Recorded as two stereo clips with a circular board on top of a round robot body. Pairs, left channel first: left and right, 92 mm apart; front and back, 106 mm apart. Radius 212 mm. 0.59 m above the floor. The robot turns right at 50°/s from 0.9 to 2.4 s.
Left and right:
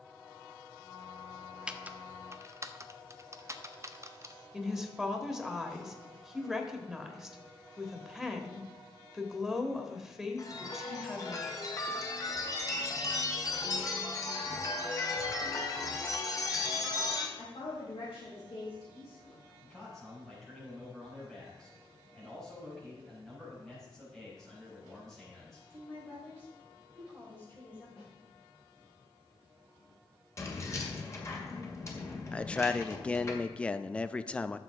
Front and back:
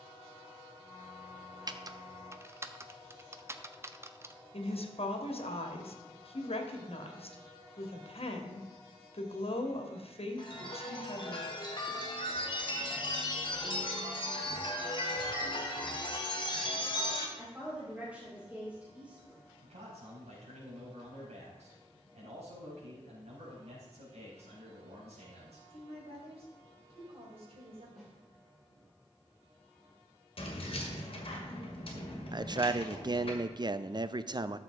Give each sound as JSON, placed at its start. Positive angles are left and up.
{"t": 1.7, "sound": "typing on a keyboard", "azimuth_deg": -165, "distance_m": 0.9}
{"t": 4.5, "sound": "a woman speaking", "azimuth_deg": 0, "distance_m": 1.8}
{"t": 10.4, "sound": "a chime", "azimuth_deg": 40, "distance_m": 2.0}
{"t": 17.4, "sound": "a woman speaking", "azimuth_deg": 105, "distance_m": 4.5}
{"t": 19.6, "sound": "a man speaking", "azimuth_deg": 175, "distance_m": 4.0}
{"t": 25.7, "sound": "a woman speaking", "azimuth_deg": 155, "distance_m": 4.5}
{"t": 28.0, "sound": "a snare drum", "azimuth_deg": 90, "distance_m": 5.5}
{"t": 30.4, "sound": "keys jangling", "azimuth_deg": 30, "distance_m": 2.0}
{"t": 32.3, "sound": "a man speaking", "azimuth_deg": 160, "distance_m": 0.7}